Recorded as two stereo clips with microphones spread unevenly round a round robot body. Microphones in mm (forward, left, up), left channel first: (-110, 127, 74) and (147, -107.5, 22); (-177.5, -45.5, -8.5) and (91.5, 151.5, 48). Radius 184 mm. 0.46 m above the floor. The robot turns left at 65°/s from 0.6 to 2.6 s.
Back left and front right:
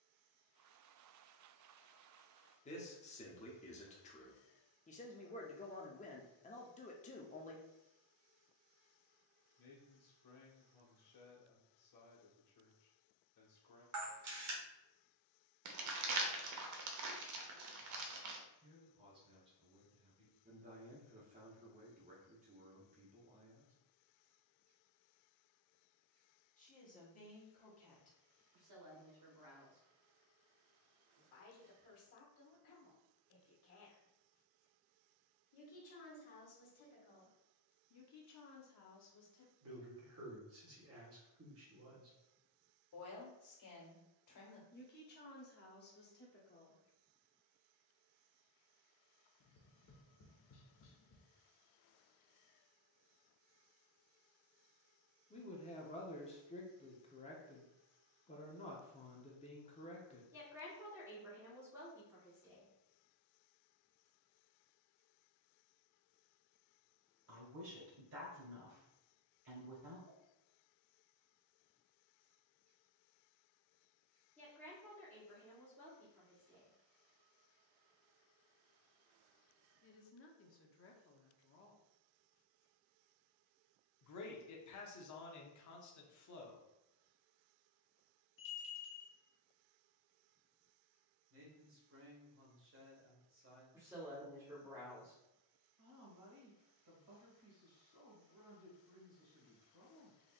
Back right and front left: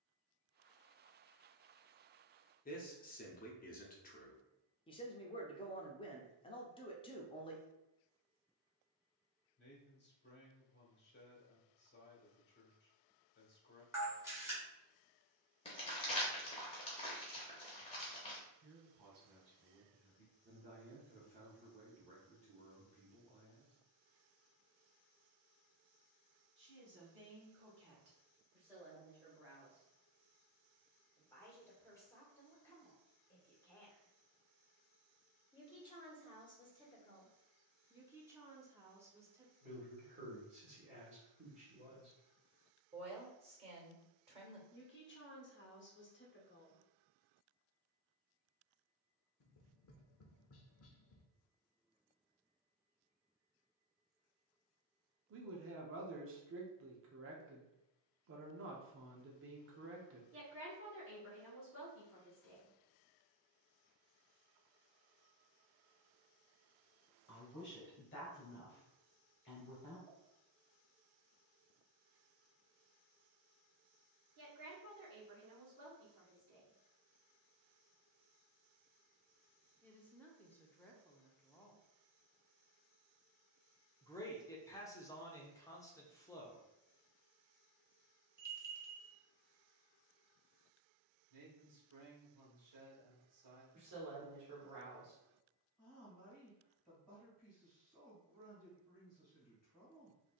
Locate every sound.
2.6 s a man speaking: 155° right, 0.9 m
4.9 s a man speaking: 160° right, 0.7 m
9.6 s a man speaking: 170° left, 1.6 m
13.9 s a camera shutter: 50° right, 1.3 m
15.7 s crumpling: 75° right, 0.7 m
18.6 s a man speaking: 25° left, 1.9 m
20.4 s a man speaking: 30° right, 0.8 m
26.6 s a woman speaking: 75° left, 1.5 m
28.5 s a woman speaking: 55° right, 1.5 m
31.2 s a woman speaking: 145° left, 1.7 m
35.5 s a woman speaking: 155° left, 1.8 m
37.9 s a woman speaking: 125° left, 0.9 m
39.6 s a man speaking: 35° right, 1.7 m
42.9 s a woman speaking: 110° left, 2.0 m
44.7 s a woman speaking: 165° right, 1.1 m
49.4 s tapping: 170° right, 0.6 m
55.3 s a man speaking: 65° left, 0.8 m
60.3 s a woman speaking: 15° left, 1.4 m
67.3 s a woman speaking: 75° right, 1.5 m
70.1 s a pop: 100° left, 1.6 m
74.4 s a woman speaking: 40° left, 1.5 m
79.8 s a woman speaking: 155° left, 0.8 m
84.0 s a man speaking: 150° left, 0.8 m
88.4 s a bell: 80° left, 1.0 m
91.3 s a man speaking: straight ahead, 1.5 m
93.7 s a woman speaking: 25° left, 1.7 m
95.8 s a woman speaking: 65° right, 1.8 m